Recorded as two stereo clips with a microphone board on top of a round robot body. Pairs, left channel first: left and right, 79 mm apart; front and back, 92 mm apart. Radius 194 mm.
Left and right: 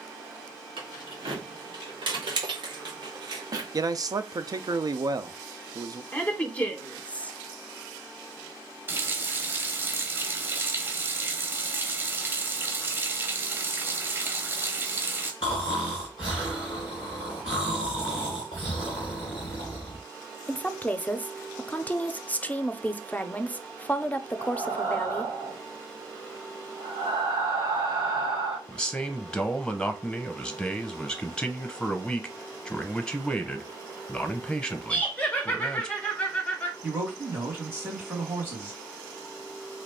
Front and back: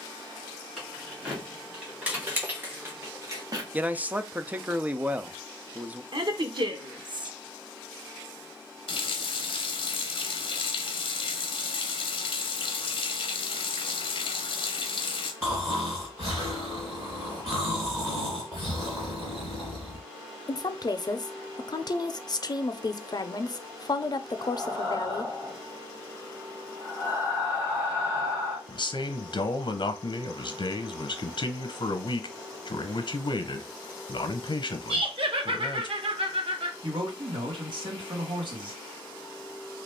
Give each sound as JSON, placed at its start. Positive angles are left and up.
{"t": 0.8, "sound": "keys jangling", "azimuth_deg": -95, "distance_m": 2.0}
{"t": 3.7, "sound": "a man speaking", "azimuth_deg": -110, "distance_m": 0.6}
{"t": 6.1, "sound": "a woman speaking", "azimuth_deg": 160, "distance_m": 0.9}
{"t": 8.9, "sound": "a running tap", "azimuth_deg": -25, "distance_m": 0.6}
{"t": 15.4, "sound": "snoring", "azimuth_deg": 115, "distance_m": 0.9}
{"t": 20.5, "sound": "a woman speaking", "azimuth_deg": 25, "distance_m": 0.6}
{"t": 24.4, "sound": "breathing", "azimuth_deg": -105, "distance_m": 1.6}
{"t": 28.7, "sound": "a man speaking", "azimuth_deg": 10, "distance_m": 0.9}
{"t": 34.9, "sound": "laughter", "azimuth_deg": 165, "distance_m": 1.0}
{"t": 36.8, "sound": "a man speaking", "azimuth_deg": -155, "distance_m": 1.9}